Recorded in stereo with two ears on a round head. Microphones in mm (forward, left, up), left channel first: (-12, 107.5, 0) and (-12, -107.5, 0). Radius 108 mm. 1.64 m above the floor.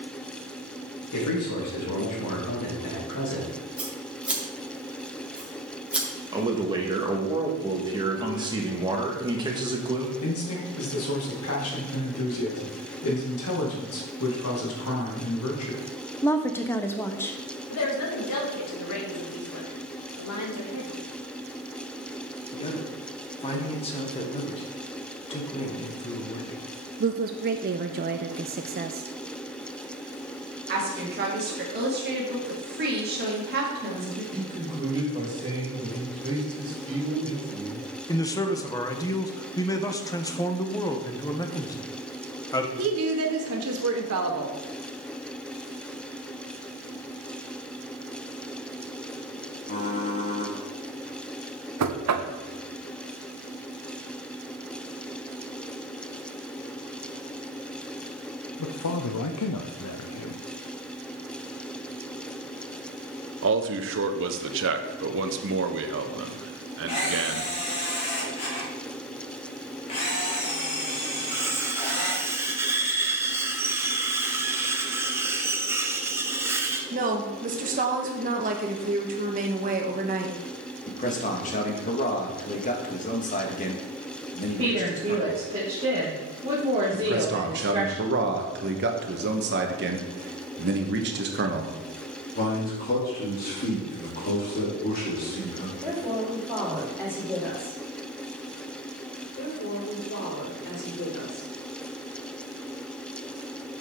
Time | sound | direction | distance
1.1 | a man speaking | 70° left (ahead or behind) | 3.5 m
3.8 | scissors | 5° right (ahead or behind) | 2 m
6.3 | a man speaking | 20° right (ahead or behind) | 1.7 m
10.2 | a man speaking | 60° left (ahead or behind) | 2.5 m
16.2 | a woman speaking | 10° left (ahead or behind) | 0.7 m
17.7 | a woman speaking | 70° left (ahead or behind) | 2 m
22.5 | a man speaking | 25° left (ahead or behind) | 1.7 m
27.0 | a woman speaking | 40° right (ahead or behind) | 0.5 m
30.7 | a woman speaking | 45° right (ahead or behind) | 2.5 m
34.3 | a man speaking | 20° right (ahead or behind) | 3.5 m
38.1 | a man speaking | 15° left (ahead or behind) | 0.9 m
42.8 | a woman speaking | 65° right (ahead or behind) | 1.6 m
49.7 | typing on a keyboard | 45° left (ahead or behind) | 5 m
51.8 | knocking | 80° right | 0.8 m
58.6 | a man speaking | 70° left (ahead or behind) | 0.6 m
63.4 | a man speaking | 55° right (ahead or behind) | 0.8 m
66.9 | a camera shutter | 25° left (ahead or behind) | 2.5 m
71.3 | cutlery clinking | 10° right (ahead or behind) | 0.8 m
76.9 | a woman speaking | 35° right (ahead or behind) | 1.4 m
80.9 | a man speaking | 35° left (ahead or behind) | 1.7 m
84.6 | a woman speaking | 25° right (ahead or behind) | 2.5 m
86.9 | a man speaking | 45° right (ahead or behind) | 1.2 m
92.3 | a man speaking | 40° left (ahead or behind) | 3.5 m
95.8 | a woman speaking | 10° left (ahead or behind) | 4.5 m
99.3 | a woman speaking | 55° left (ahead or behind) | 5 m